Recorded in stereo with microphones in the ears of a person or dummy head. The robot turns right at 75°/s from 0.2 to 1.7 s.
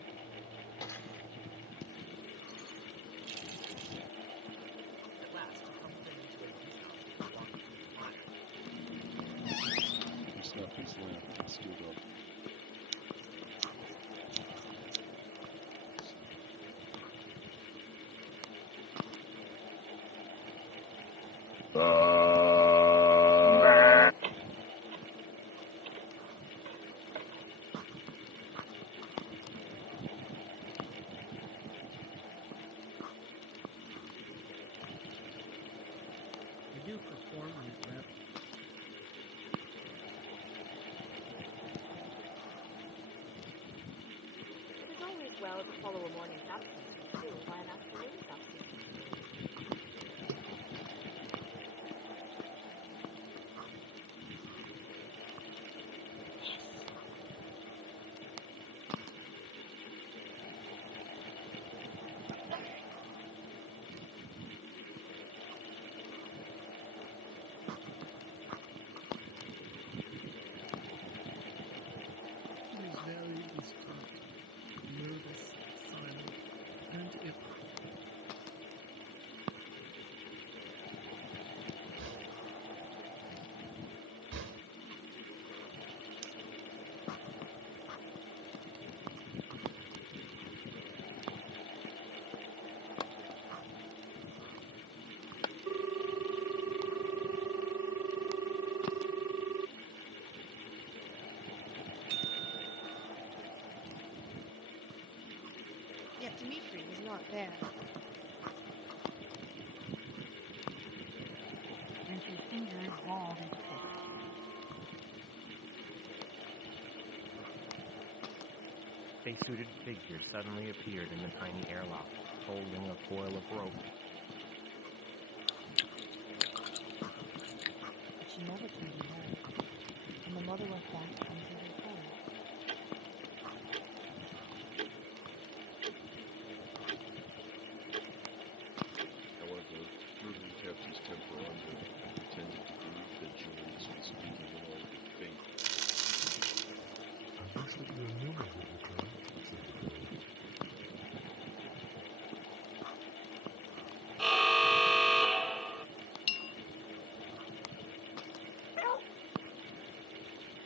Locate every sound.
0.8 s breaking glass: 20° left (ahead or behind); by 2.9 s 45° right (ahead or behind)
3.2 s keys jangling: 75° right (ahead or behind)
5.2 s a man speaking: 50° right (ahead or behind)
8.7 s a squeak: 60° left (ahead or behind)
10.4 s a man speaking: 30° right (ahead or behind)
12.9 s scissors: 35° right (ahead or behind)
16.0 s writing: 20° left (ahead or behind)
21.8 s a scream: 15° left (ahead or behind)
24.2 s a door slam: 40° right (ahead or behind)
36.7 s a man speaking: centre (ahead or behind)
44.8 s a woman speaking: 5° left (ahead or behind)
50.3 s a splash: 80° right
56.4 s whispering: 25° left (ahead or behind)
62.3 s a sneeze: 40° right (ahead or behind)
72.7 s a woman speaking: 45° right (ahead or behind)
82.0 s knocking: 65° right (ahead or behind)
86.2 s scissors: 60° right (ahead or behind)
93.0 s chopping: 25° left (ahead or behind)
95.7 s a ringtone: 20° right (ahead or behind)
102.1 s a bell: 50° right (ahead or behind)
106.2 s a woman speaking: centre (ahead or behind)
112.1 s a woman speaking: 10° right (ahead or behind)
113.6 s a violin: 85° right
119.2 s a man speaking: 10° right (ahead or behind)
125.5 s chewing: 30° left (ahead or behind)
128.2 s a woman speaking: 35° right (ahead or behind)
132.7 s ticking: 35° right (ahead or behind)
139.4 s a man speaking: 5° left (ahead or behind)
145.6 s a crack: 80° right
147.4 s a man speaking: 20° right (ahead or behind)
154.2 s a car horn: centre (ahead or behind)
156.3 s a bell: 30° left (ahead or behind)
158.8 s a dog barking: 30° left (ahead or behind)